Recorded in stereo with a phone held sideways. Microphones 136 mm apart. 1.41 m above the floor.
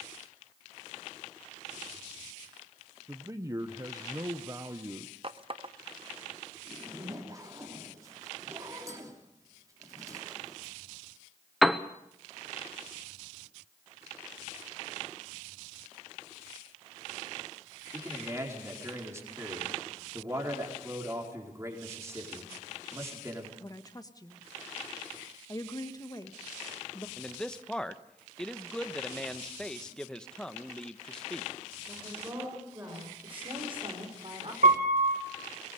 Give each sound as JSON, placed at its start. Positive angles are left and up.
{"t": 3.1, "sound": "a man speaking", "side_deg": -25, "distance_m": 0.9}
{"t": 5.2, "sound": "a running tap", "side_deg": -40, "distance_m": 0.8}
{"t": 6.7, "sound": "a zipper", "side_deg": -25, "distance_m": 3.5}
{"t": 11.6, "sound": "a piano", "side_deg": 0, "distance_m": 0.8}
{"t": 17.9, "sound": "a man speaking", "side_deg": -20, "distance_m": 4.5}
{"t": 23.6, "sound": "a woman speaking", "side_deg": 25, "distance_m": 1.3}
{"t": 27.2, "sound": "a man speaking", "side_deg": 5, "distance_m": 0.9}
{"t": 31.9, "sound": "a woman speaking", "side_deg": -20, "distance_m": 5.5}
{"t": 33.2, "sound": "a woman speaking", "side_deg": -40, "distance_m": 5.5}
{"t": 34.6, "sound": "a piano", "side_deg": -65, "distance_m": 1.8}